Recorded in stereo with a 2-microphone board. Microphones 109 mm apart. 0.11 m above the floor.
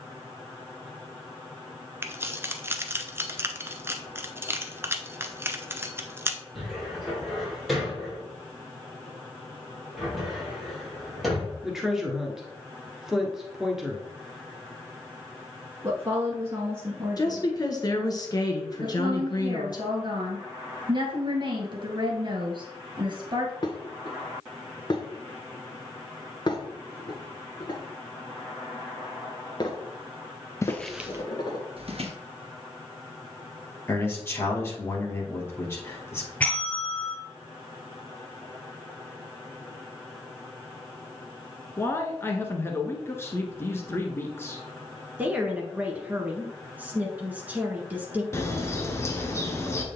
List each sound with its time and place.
2.0 s keys jangling: 25° right (ahead or behind), 0.8 m
6.5 s a cupboard door: centre (ahead or behind), 3.5 m
11.6 s a woman speaking: 5° right (ahead or behind), 1.5 m
15.8 s a woman speaking: 25° right (ahead or behind), 1.8 m
17.2 s a woman speaking: 35° left (ahead or behind), 1.4 m
18.8 s a woman speaking: 45° right (ahead or behind), 2 m
23.6 s dishes clattering: 40° left (ahead or behind), 1.2 m
30.6 s footsteps: 25° left (ahead or behind), 0.8 m; by 32.1 s 65° right (ahead or behind), 1.6 m
33.9 s a man speaking: 20° left (ahead or behind), 2.5 m
36.4 s a bell: 15° left (ahead or behind), 1.8 m
41.8 s a man speaking: 20° left (ahead or behind), 1.2 m
45.2 s a woman speaking: 15° right (ahead or behind), 1.4 m
48.3 s a bird: 25° left (ahead or behind), 1.1 m